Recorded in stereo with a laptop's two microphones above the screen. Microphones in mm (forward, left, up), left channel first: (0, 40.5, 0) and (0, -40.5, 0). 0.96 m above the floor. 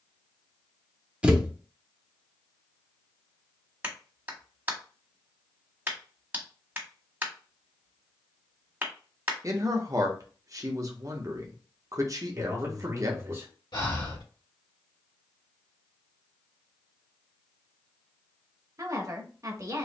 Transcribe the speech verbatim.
In her heart, she was wondering, could she I ever often dream forget of what this. However, at the end,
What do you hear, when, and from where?
1.2 s a thud: 15° right (ahead or behind), 0.6 m
3.8 s a clap: 25° right (ahead or behind), 1.5 m
9.4 s a man speaking: 40° right (ahead or behind), 0.8 m
12.3 s a man speaking: 30° right (ahead or behind), 1.5 m
13.7 s breathing: 65° left (ahead or behind), 1.4 m
18.8 s a woman speaking: 40° right (ahead or behind), 0.8 m